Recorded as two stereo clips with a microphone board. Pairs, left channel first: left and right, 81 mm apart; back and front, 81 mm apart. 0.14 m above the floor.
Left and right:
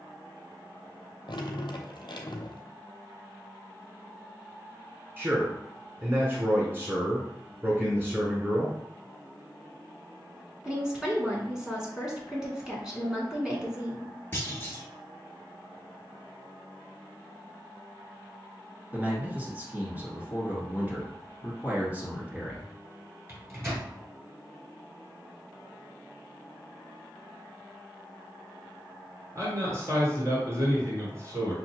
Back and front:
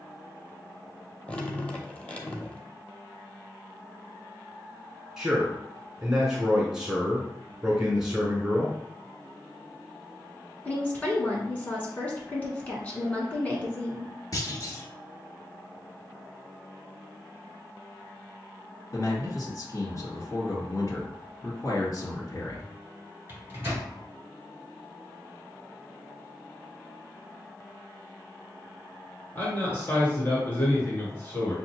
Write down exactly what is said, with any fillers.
"Sure, and that's right, sir," broke in the servant girl. When he was twenty-one, he saw his first printed sketch in a monthly magazine. The magnificent schemes of the foregoing winter required some repairing. I've not sized it up as anything of the sort.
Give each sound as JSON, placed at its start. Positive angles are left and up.
{"t": 1.3, "sound": "dripping", "azimuth_deg": 105, "distance_m": 0.9}
{"t": 5.2, "sound": "a man speaking", "azimuth_deg": -70, "distance_m": 1.1}
{"t": 10.7, "sound": "a woman speaking", "azimuth_deg": -160, "distance_m": 1.3}
{"t": 14.3, "sound": "a clunk", "azimuth_deg": 150, "distance_m": 1.1}
{"t": 18.9, "sound": "a man speaking", "azimuth_deg": -155, "distance_m": 1.9}
{"t": 23.3, "sound": "a microwave", "azimuth_deg": -55, "distance_m": 1.6}
{"t": 29.4, "sound": "a man speaking", "azimuth_deg": -125, "distance_m": 1.7}